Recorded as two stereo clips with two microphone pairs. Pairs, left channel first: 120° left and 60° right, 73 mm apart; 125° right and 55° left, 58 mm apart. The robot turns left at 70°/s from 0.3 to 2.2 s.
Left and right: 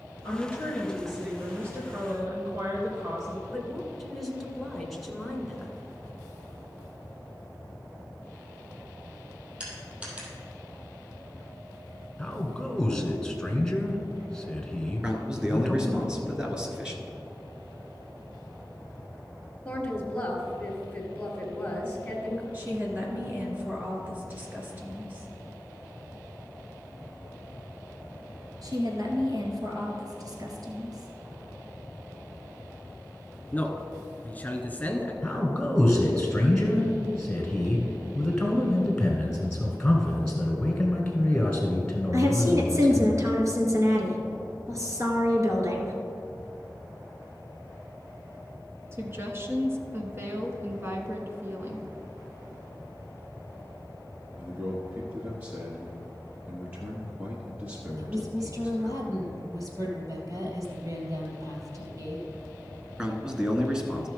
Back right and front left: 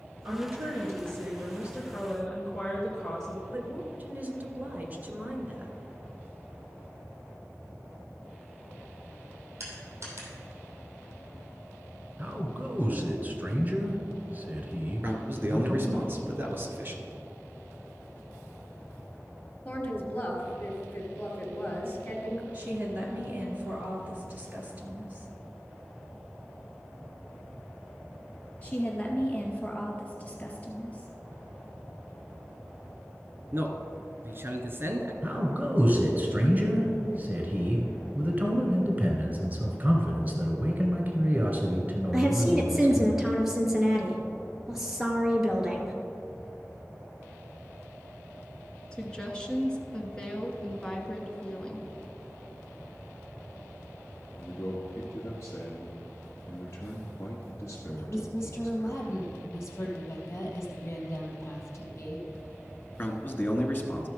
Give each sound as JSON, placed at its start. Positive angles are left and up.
{"t": 0.2, "sound": "a woman speaking", "azimuth_deg": 90, "distance_m": 1.8}
{"t": 3.5, "sound": "a woman speaking", "azimuth_deg": 35, "distance_m": 1.6}
{"t": 9.6, "sound": "crushing", "azimuth_deg": 15, "distance_m": 3.0}
{"t": 12.2, "sound": "a man speaking", "azimuth_deg": 50, "distance_m": 1.4}
{"t": 15.0, "sound": "a man speaking", "azimuth_deg": 15, "distance_m": 1.7}
{"t": 19.6, "sound": "a woman speaking", "azimuth_deg": -175, "distance_m": 1.6}
{"t": 22.5, "sound": "a woman speaking", "azimuth_deg": 0, "distance_m": 2.5}
{"t": 28.6, "sound": "a woman speaking", "azimuth_deg": -65, "distance_m": 2.0}
{"t": 33.5, "sound": "a man speaking", "azimuth_deg": 60, "distance_m": 1.7}
{"t": 35.2, "sound": "a man speaking", "azimuth_deg": 50, "distance_m": 1.5}
{"t": 42.1, "sound": "a woman speaking", "azimuth_deg": -30, "distance_m": 2.0}
{"t": 48.9, "sound": "a woman speaking", "azimuth_deg": -60, "distance_m": 1.3}
{"t": 54.4, "sound": "a man speaking", "azimuth_deg": -100, "distance_m": 1.5}
{"t": 58.0, "sound": "a woman speaking", "azimuth_deg": -90, "distance_m": 2.5}
{"t": 63.0, "sound": "a man speaking", "azimuth_deg": -125, "distance_m": 1.2}